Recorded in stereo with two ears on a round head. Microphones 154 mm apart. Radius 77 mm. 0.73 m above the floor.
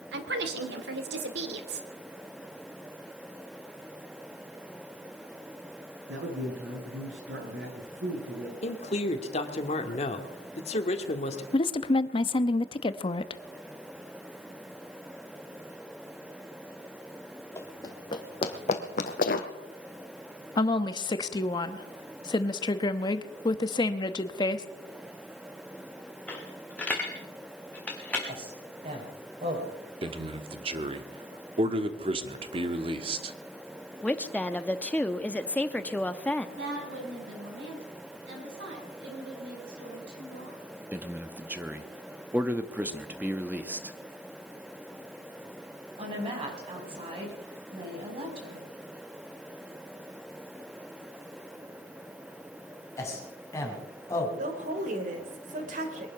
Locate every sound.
0.1 s a woman speaking: 75° right (ahead or behind), 2 m
6.1 s a man speaking: 80° right, 9.5 m
8.6 s a man speaking: 40° left (ahead or behind), 1.7 m
11.5 s a woman speaking: 30° left (ahead or behind), 0.7 m
17.6 s running footsteps: 20° left (ahead or behind), 1.8 m; by 19.5 s 60° left (ahead or behind), 1.5 m
20.6 s a woman speaking: 25° left (ahead or behind), 0.9 m
26.3 s a dropped coin: 10° left (ahead or behind), 3 m
28.3 s a man speaking: 45° right (ahead or behind), 3.5 m
30.0 s a man speaking: 35° right (ahead or behind), 1.4 m
34.0 s a woman speaking: 10° left (ahead or behind), 0.8 m
36.6 s a woman speaking: 85° right, 7 m
40.9 s a man speaking: 10° right (ahead or behind), 0.8 m
46.0 s a woman speaking: 35° right (ahead or behind), 6 m
53.0 s a man speaking: 20° left (ahead or behind), 5 m
54.4 s a woman speaking: 50° right (ahead or behind), 3 m